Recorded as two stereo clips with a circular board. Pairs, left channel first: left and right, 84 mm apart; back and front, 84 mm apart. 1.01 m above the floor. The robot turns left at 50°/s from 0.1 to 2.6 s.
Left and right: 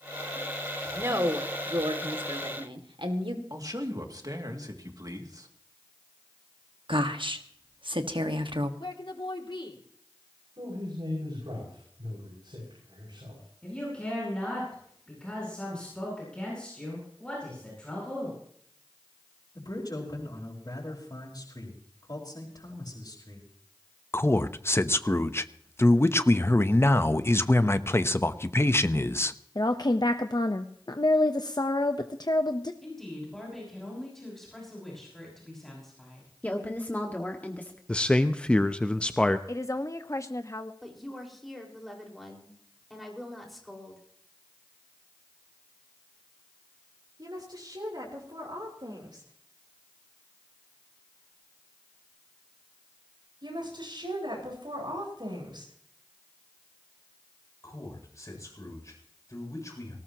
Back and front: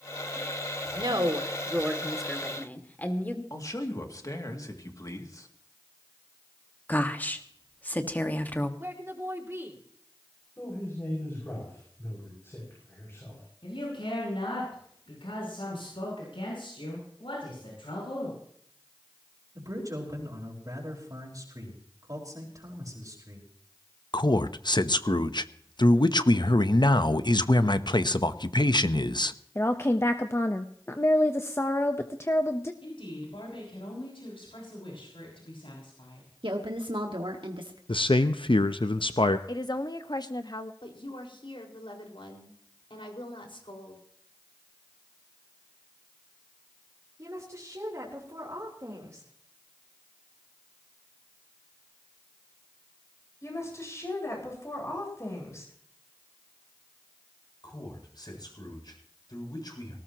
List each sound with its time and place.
0.9 s a woman speaking: 25° right, 2.5 m; by 3.4 s 110° right, 2.5 m
3.5 s a man speaking: 135° right, 2.5 m
6.9 s a woman speaking: 110° right, 1.6 m
8.8 s a woman speaking: 60° left, 2.5 m
10.6 s a man speaking: 120° right, 6.5 m
13.6 s a man speaking: 170° left, 9 m
19.6 s a man speaking: 45° left, 4.5 m
24.1 s a man speaking: 150° left, 0.9 m
29.6 s a woman speaking: 120° left, 0.9 m
32.8 s a woman speaking: 175° left, 6 m
36.4 s a woman speaking: 15° left, 1.8 m
37.9 s a man speaking: 165° left, 0.7 m
39.5 s a woman speaking: 145° left, 1.5 m
40.8 s a woman speaking: straight behind, 5 m
47.2 s a woman speaking: 55° right, 4 m
53.4 s a woman speaking: 125° right, 9 m
57.6 s a man speaking: 145° left, 8 m